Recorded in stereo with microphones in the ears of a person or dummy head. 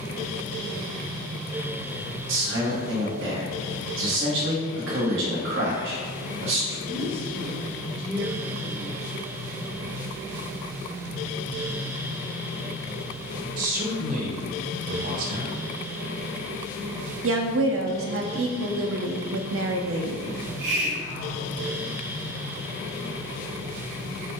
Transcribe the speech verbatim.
The silent thing up there. It's essentially a collision, a crash. A street? Certainly, Lost Town. Young widows have equal liberty with married ladies.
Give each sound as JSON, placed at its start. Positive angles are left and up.
{"t": 2.3, "sound": "a man speaking", "side_deg": -75, "distance_m": 1.1}
{"t": 6.9, "sound": "a woman speaking", "side_deg": 0, "distance_m": 0.5}
{"t": 13.6, "sound": "a man speaking", "side_deg": -50, "distance_m": 1.4}
{"t": 17.2, "sound": "a woman speaking", "side_deg": -65, "distance_m": 0.5}
{"t": 20.4, "sound": "a hiss", "side_deg": -65, "distance_m": 1.1}